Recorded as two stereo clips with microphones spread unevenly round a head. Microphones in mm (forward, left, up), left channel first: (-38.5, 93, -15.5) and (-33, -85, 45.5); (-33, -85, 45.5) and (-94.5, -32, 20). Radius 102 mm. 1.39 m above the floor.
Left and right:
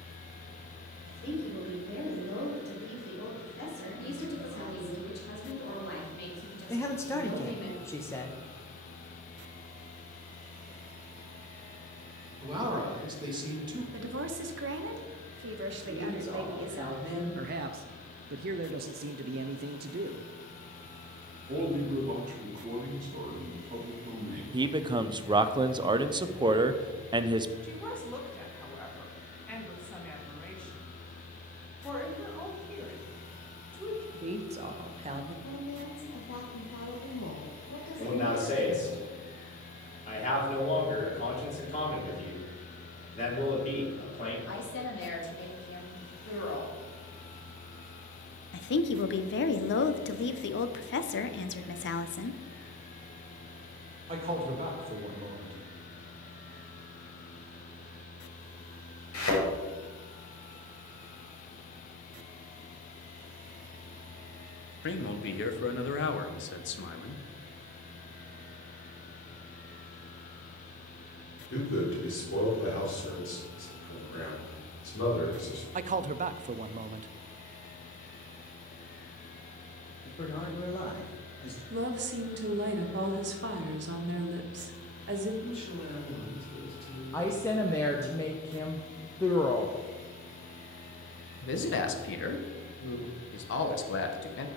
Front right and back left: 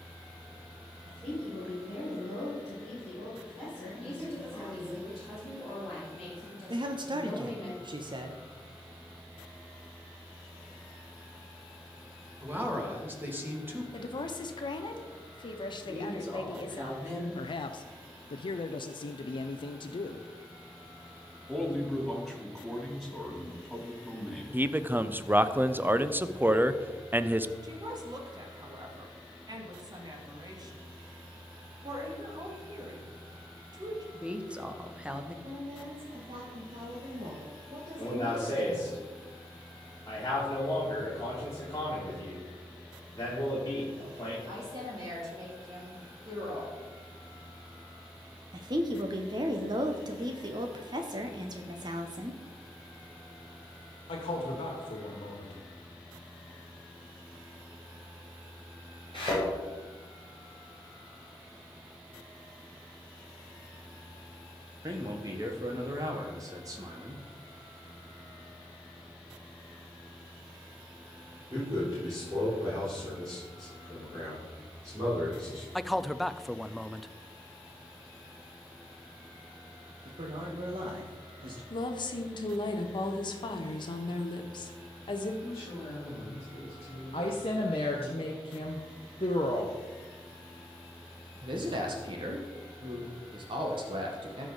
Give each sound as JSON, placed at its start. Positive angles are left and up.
{"t": 1.0, "sound": "a woman speaking", "azimuth_deg": 55, "distance_m": 4.5}
{"t": 4.0, "sound": "a woman speaking", "azimuth_deg": 50, "distance_m": 2.0}
{"t": 6.7, "sound": "a man speaking", "azimuth_deg": 170, "distance_m": 0.8}
{"t": 12.4, "sound": "a man speaking", "azimuth_deg": -155, "distance_m": 2.5}
{"t": 13.9, "sound": "a woman speaking", "azimuth_deg": -60, "distance_m": 1.0}
{"t": 15.8, "sound": "a woman speaking", "azimuth_deg": -160, "distance_m": 4.0}
{"t": 17.4, "sound": "a man speaking", "azimuth_deg": -45, "distance_m": 0.5}
{"t": 21.5, "sound": "a man speaking", "azimuth_deg": -130, "distance_m": 3.5}
{"t": 24.5, "sound": "a man speaking", "azimuth_deg": -160, "distance_m": 0.6}
{"t": 27.6, "sound": "a woman speaking", "azimuth_deg": 175, "distance_m": 2.5}
{"t": 34.1, "sound": "a woman speaking", "azimuth_deg": -145, "distance_m": 1.2}
{"t": 35.4, "sound": "a woman speaking", "azimuth_deg": 100, "distance_m": 1.3}
{"t": 38.0, "sound": "a man speaking", "azimuth_deg": 30, "distance_m": 3.0}
{"t": 44.5, "sound": "a woman speaking", "azimuth_deg": 85, "distance_m": 3.0}
{"t": 48.5, "sound": "a woman speaking", "azimuth_deg": 100, "distance_m": 0.7}
{"t": 54.1, "sound": "a man speaking", "azimuth_deg": -30, "distance_m": 1.5}
{"t": 59.1, "sound": "a thud", "azimuth_deg": 70, "distance_m": 4.5}
{"t": 64.8, "sound": "a man speaking", "azimuth_deg": 85, "distance_m": 1.0}
{"t": 71.5, "sound": "a man speaking", "azimuth_deg": 70, "distance_m": 4.0}
{"t": 75.8, "sound": "a man speaking", "azimuth_deg": -145, "distance_m": 0.5}
{"t": 80.0, "sound": "a man speaking", "azimuth_deg": 155, "distance_m": 1.3}
{"t": 81.7, "sound": "a woman speaking", "azimuth_deg": -60, "distance_m": 1.2}
{"t": 85.4, "sound": "a woman speaking", "azimuth_deg": 30, "distance_m": 3.5}
{"t": 87.1, "sound": "a woman speaking", "azimuth_deg": 10, "distance_m": 0.5}
{"t": 91.4, "sound": "a man speaking", "azimuth_deg": 105, "distance_m": 1.0}